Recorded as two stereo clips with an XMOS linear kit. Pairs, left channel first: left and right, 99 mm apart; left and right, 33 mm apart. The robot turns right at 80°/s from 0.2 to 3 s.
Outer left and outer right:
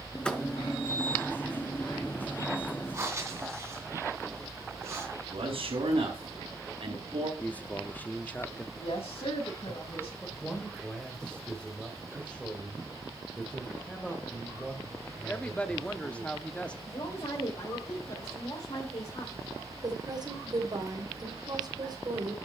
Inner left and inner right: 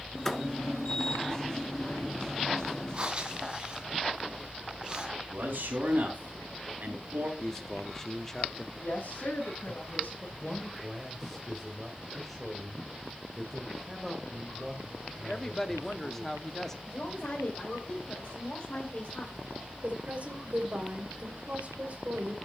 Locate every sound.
0.2 s a thud: 10° left (ahead or behind), 1.3 m; by 0.5 s 5° right (ahead or behind), 1.3 m
2.9 s breathing: 35° right (ahead or behind), 3 m; by 5.1 s 30° right (ahead or behind), 3 m
5.2 s a man speaking: 70° right (ahead or behind), 4.5 m
7.4 s a man speaking: 15° left (ahead or behind), 0.9 m
8.8 s a woman speaking: 75° left (ahead or behind), 5 m
10.2 s a man speaking: 5° left (ahead or behind), 1.8 m
15.3 s a woman speaking: 10° left (ahead or behind), 0.7 m
16.9 s a woman speaking: 60° left (ahead or behind), 3 m
19.8 s a woman speaking: 45° right (ahead or behind), 2.5 m